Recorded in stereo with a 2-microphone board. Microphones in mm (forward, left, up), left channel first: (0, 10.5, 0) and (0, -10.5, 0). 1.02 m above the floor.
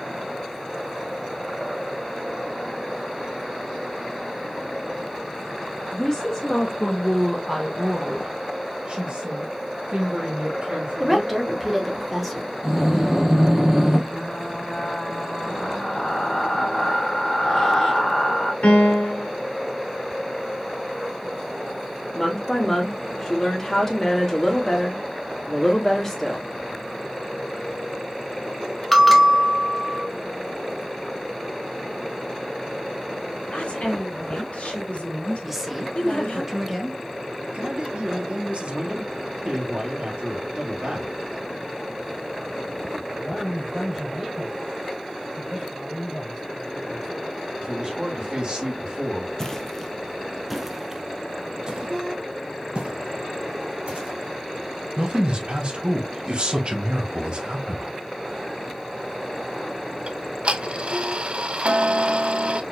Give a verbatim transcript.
This is not the wool I wore, she said, fingering it carefully. The rector, repeated the professor. Month by month, she learned how to manage a little better, and a little better still. At any rate, she was in to see if you had helped her again. Can I get you anything, Missus Wyndham? He inquired after a double bath. One bunch of people. It was hard to face sleep before. Nothing is past hope if such a miracle has happened.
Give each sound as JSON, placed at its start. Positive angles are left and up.
{"t": 5.9, "sound": "a woman speaking", "side_deg": 40, "distance_m": 1.6}
{"t": 11.0, "sound": "a woman speaking", "side_deg": 0, "distance_m": 2.0}
{"t": 12.6, "sound": "breathing", "side_deg": -20, "distance_m": 2.0}
{"t": 14.1, "sound": "frying", "side_deg": 35, "distance_m": 2.5}
{"t": 18.6, "sound": "a piano", "side_deg": 60, "distance_m": 1.9}
{"t": 22.1, "sound": "a woman speaking", "side_deg": 25, "distance_m": 2.5}
{"t": 28.9, "sound": "a bell", "side_deg": 10, "distance_m": 1.1}
{"t": 33.5, "sound": "a woman speaking", "side_deg": 80, "distance_m": 2.0}
{"t": 35.4, "sound": "a woman speaking", "side_deg": -5, "distance_m": 1.3}
{"t": 37.5, "sound": "a man speaking", "side_deg": -70, "distance_m": 1.6}
{"t": 43.2, "sound": "a man speaking", "side_deg": -15, "distance_m": 2.0}
{"t": 47.6, "sound": "a man speaking", "side_deg": -35, "distance_m": 2.0}
{"t": 49.4, "sound": "footsteps", "side_deg": 20, "distance_m": 1.1}
{"t": 55.0, "sound": "a man speaking", "side_deg": -50, "distance_m": 0.9}
{"t": 60.1, "sound": "ticking", "side_deg": -60, "distance_m": 0.6}